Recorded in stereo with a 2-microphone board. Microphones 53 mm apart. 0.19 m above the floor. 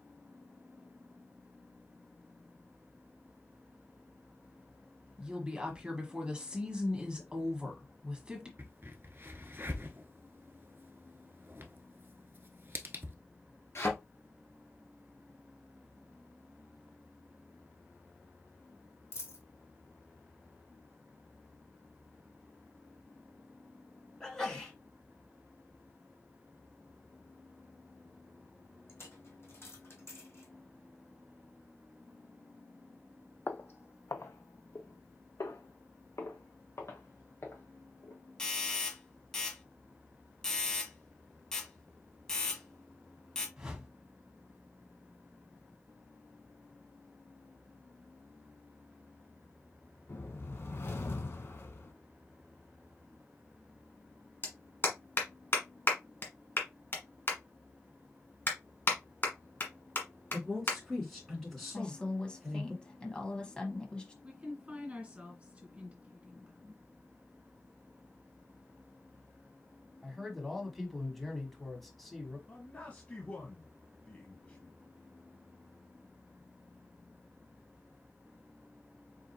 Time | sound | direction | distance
5.2 | a woman speaking | 20° right (ahead or behind) | 1.4 m
8.6 | a crack | 45° right (ahead or behind) | 0.8 m
13.8 | a thud | 55° left (ahead or behind) | 1.7 m
19.1 | a dropped coin | 55° left (ahead or behind) | 1.2 m
24.2 | a sneeze | 10° left (ahead or behind) | 2.5 m
28.9 | a dropped coin | 50° left (ahead or behind) | 1.5 m
33.5 | footsteps | 40° left (ahead or behind) | 0.7 m
38.4 | a doorbell | 15° left (ahead or behind) | 1.5 m
43.6 | a whoosh | 15° right (ahead or behind) | 1.5 m
50.1 | a whoosh | 50° left (ahead or behind) | 0.8 m
54.4 | a clap | 40° left (ahead or behind) | 1.5 m
60.3 | a woman speaking | 5° left (ahead or behind) | 2.5 m
61.7 | a woman speaking | 20° left (ahead or behind) | 1.0 m
64.2 | a woman speaking | 25° right (ahead or behind) | 2.5 m
70.0 | a man speaking | centre (ahead or behind) | 1.2 m
72.5 | a man speaking | 25° left (ahead or behind) | 1.1 m